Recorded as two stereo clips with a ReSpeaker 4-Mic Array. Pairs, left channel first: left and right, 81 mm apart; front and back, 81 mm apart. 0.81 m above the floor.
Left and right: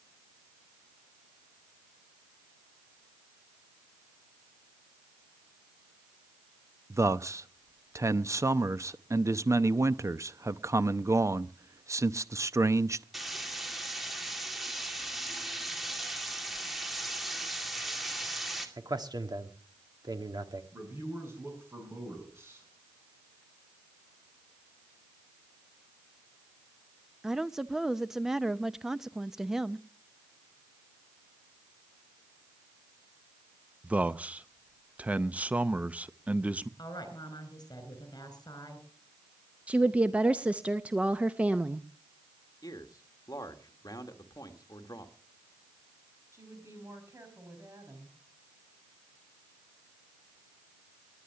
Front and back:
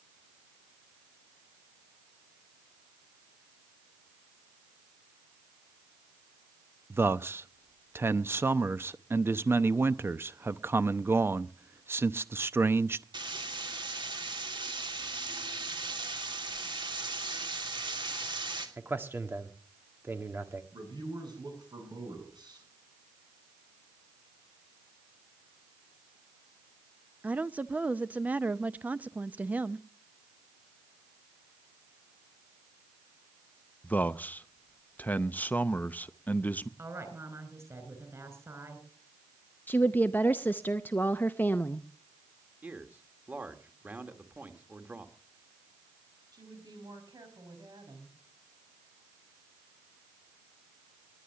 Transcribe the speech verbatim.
Thus, ten summers and as many winters have come and gone since the strange I questioned them. They knew nothing. Reviewers look for motives. I don't suppose it's a matter of much consequence to him. Thus, ten summers and is... All right, Mama, he said with a vast sigh. She would be a better sister to all her family. Ears, large, round at the point, or dropped. She would be more careful with Adam.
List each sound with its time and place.
6.9 s a man speaking: 130° right, 0.6 m
13.1 s frying: straight behind, 2.5 m
18.8 s a man speaking: 120° right, 1.6 m
20.7 s a man speaking: 150° right, 8 m
27.2 s a woman speaking: 160° right, 0.5 m
33.8 s a man speaking: 45° right, 0.6 m
36.8 s a woman speaking: 125° left, 4 m
39.7 s a woman speaking: 40° right, 0.6 m
42.6 s a man speaking: 115° left, 1.7 m
46.3 s a woman speaking: 145° right, 5 m